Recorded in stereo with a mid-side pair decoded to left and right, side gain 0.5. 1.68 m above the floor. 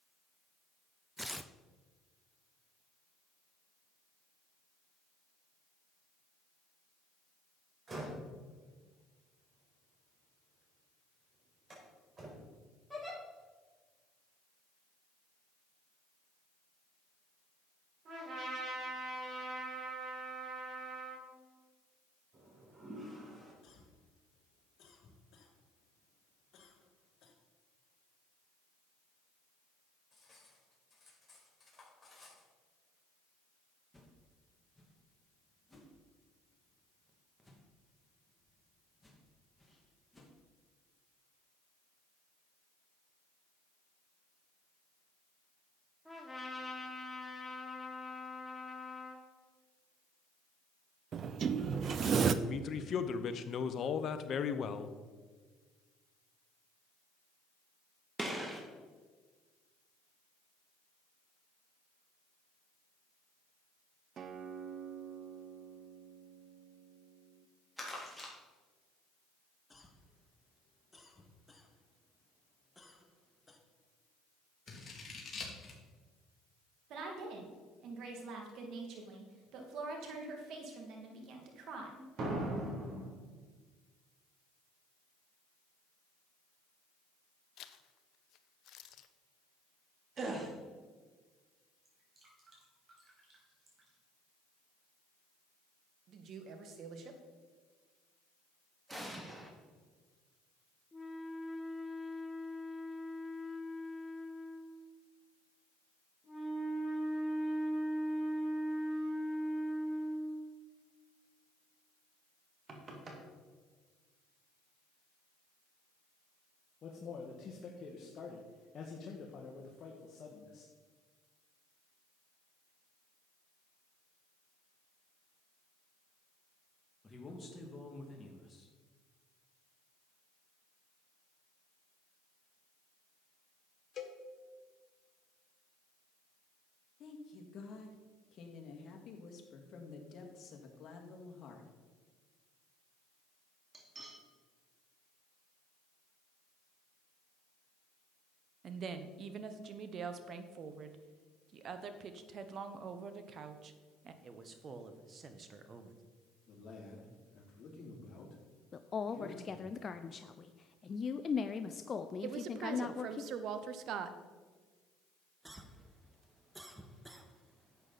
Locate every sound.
1.2 s tearing paper: straight ahead, 0.6 m
7.9 s a door slam: 35° right, 4.5 m
12.9 s a giggle: 5° right, 4.5 m
18.1 s a trumpet: 50° right, 4.5 m
22.3 s a toilet flushing: 40° right, 5.5 m
23.6 s a cough: 60° left, 2.5 m
30.1 s cutlery clinking: 20° left, 4 m
33.9 s a whoosh: 10° left, 2.5 m
46.0 s a trumpet: straight ahead, 2.5 m
51.1 s a sliding door: 50° right, 0.5 m
52.4 s a man speaking: 50° left, 0.9 m
58.2 s a gunshot: 20° right, 2 m
64.2 s a guitar: 50° right, 0.9 m
67.8 s crumpling: 5° left, 3.5 m
69.7 s a cough: 15° left, 1.9 m
74.7 s scissors: 35° left, 3 m
76.9 s a woman speaking: 65° right, 2.5 m
82.2 s a door slam: 55° right, 3.5 m
87.6 s a zipper: 65° left, 0.7 m
90.2 s a gasp: 50° right, 2.5 m
91.8 s dripping: 45° right, 4.5 m
96.1 s a man speaking: 60° right, 1.8 m
98.9 s an explosion: 15° right, 2 m
100.9 s a flute: 20° left, 0.6 m
106.2 s a flute: 10° left, 4.5 m
112.7 s knocking: 40° right, 2.5 m
116.8 s a man speaking: 45° left, 1.5 m
127.0 s a man speaking: 25° left, 2 m
134.0 s a cowbell: 45° left, 1.4 m
137.0 s a woman speaking: 55° left, 2 m
143.7 s cutlery clinking: 25° right, 2.5 m
148.6 s a woman speaking: 50° right, 1.1 m
154.2 s a man speaking: 40° right, 1.2 m
156.5 s a man speaking: 50° left, 3.5 m
158.7 s a woman speaking: 35° left, 0.5 m
162.2 s a woman speaking: 65° right, 0.8 m
165.4 s a cough: 15° right, 1.5 m